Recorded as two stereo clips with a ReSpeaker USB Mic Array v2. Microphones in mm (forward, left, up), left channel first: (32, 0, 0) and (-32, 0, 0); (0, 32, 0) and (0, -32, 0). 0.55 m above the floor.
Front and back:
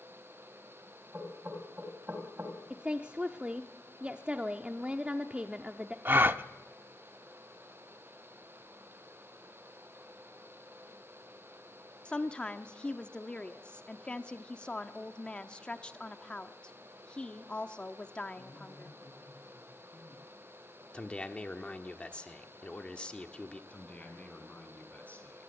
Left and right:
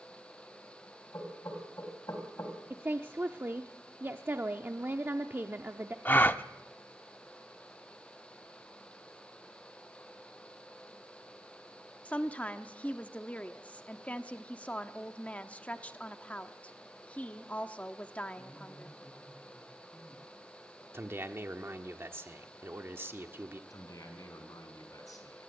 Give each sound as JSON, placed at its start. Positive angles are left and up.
{"t": 1.1, "sound": "knocking", "azimuth_deg": 125, "distance_m": 3.5}
{"t": 2.7, "sound": "a woman speaking", "azimuth_deg": -115, "distance_m": 0.9}
{"t": 6.0, "sound": "a gasp", "azimuth_deg": 140, "distance_m": 0.7}
{"t": 12.1, "sound": "a woman speaking", "azimuth_deg": 55, "distance_m": 0.9}
{"t": 18.4, "sound": "a woman speaking", "azimuth_deg": 20, "distance_m": 6.5}
{"t": 20.9, "sound": "a man speaking", "azimuth_deg": -65, "distance_m": 1.5}
{"t": 23.7, "sound": "a man speaking", "azimuth_deg": 70, "distance_m": 4.5}